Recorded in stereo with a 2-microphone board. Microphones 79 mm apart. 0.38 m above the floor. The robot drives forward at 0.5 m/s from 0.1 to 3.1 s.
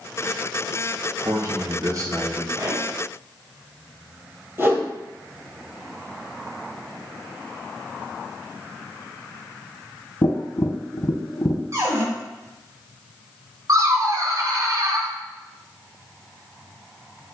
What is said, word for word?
Fortunately, this night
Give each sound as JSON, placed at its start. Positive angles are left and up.
{"t": 1.2, "sound": "a man speaking", "side_deg": -45, "distance_m": 2.5}
{"t": 2.6, "sound": "a pop", "side_deg": -55, "distance_m": 3.0}
{"t": 4.6, "sound": "a whoosh", "side_deg": -30, "distance_m": 2.0}
{"t": 10.2, "sound": "tapping", "side_deg": 65, "distance_m": 0.9}
{"t": 11.7, "sound": "a cupboard door", "side_deg": -45, "distance_m": 2.5}
{"t": 13.7, "sound": "laughter", "side_deg": -50, "distance_m": 3.0}